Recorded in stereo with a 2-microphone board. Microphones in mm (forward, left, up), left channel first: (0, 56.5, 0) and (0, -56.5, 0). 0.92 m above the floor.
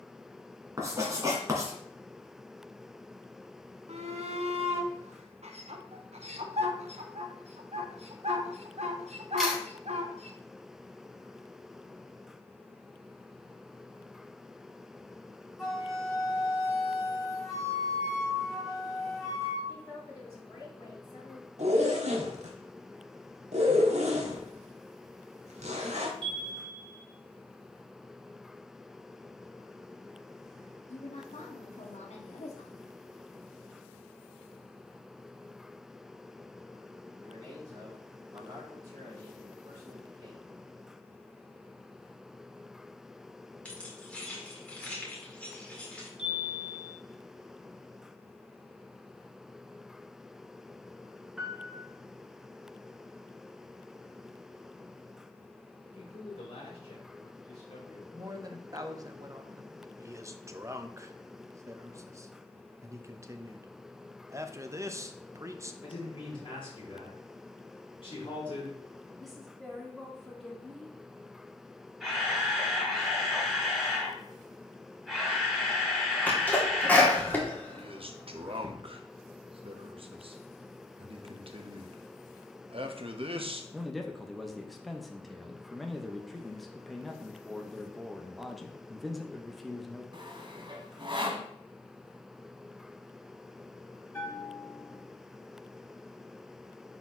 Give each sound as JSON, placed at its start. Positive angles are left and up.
{"t": 0.8, "sound": "writing", "side_deg": -30, "distance_m": 2.0}
{"t": 3.9, "sound": "a shout", "side_deg": -70, "distance_m": 1.2}
{"t": 9.4, "sound": "a camera shutter", "side_deg": 0, "distance_m": 3.5}
{"t": 15.6, "sound": "a flute", "side_deg": 0, "distance_m": 2.5}
{"t": 19.7, "sound": "a woman speaking", "side_deg": 35, "distance_m": 3.0}
{"t": 21.6, "sound": "a zipper", "side_deg": -85, "distance_m": 1.1}
{"t": 26.2, "sound": "a chime", "side_deg": -50, "distance_m": 2.0}
{"t": 30.9, "sound": "a woman speaking", "side_deg": 80, "distance_m": 1.4}
{"t": 37.2, "sound": "a man speaking", "side_deg": -40, "distance_m": 2.5}
{"t": 43.6, "sound": "keys jangling", "side_deg": 10, "distance_m": 2.0}
{"t": 46.2, "sound": "a chime", "side_deg": -65, "distance_m": 3.0}
{"t": 51.4, "sound": "a piano", "side_deg": -5, "distance_m": 1.6}
{"t": 55.9, "sound": "a man speaking", "side_deg": 65, "distance_m": 3.0}
{"t": 58.1, "sound": "a woman speaking", "side_deg": -35, "distance_m": 0.9}
{"t": 60.0, "sound": "a man speaking", "side_deg": -25, "distance_m": 0.6}
{"t": 65.8, "sound": "a man speaking", "side_deg": 55, "distance_m": 4.0}
{"t": 69.2, "sound": "a woman speaking", "side_deg": 0, "distance_m": 2.5}
{"t": 72.0, "sound": "a camera shutter", "side_deg": 5, "distance_m": 3.5}
{"t": 76.3, "sound": "a sneeze", "side_deg": 15, "distance_m": 2.0}
{"t": 77.7, "sound": "a man speaking", "side_deg": -55, "distance_m": 0.9}
{"t": 83.7, "sound": "a man speaking", "side_deg": 0, "distance_m": 0.8}
{"t": 90.1, "sound": "sawing", "side_deg": -45, "distance_m": 1.0}
{"t": 94.1, "sound": "a bell", "side_deg": 20, "distance_m": 2.0}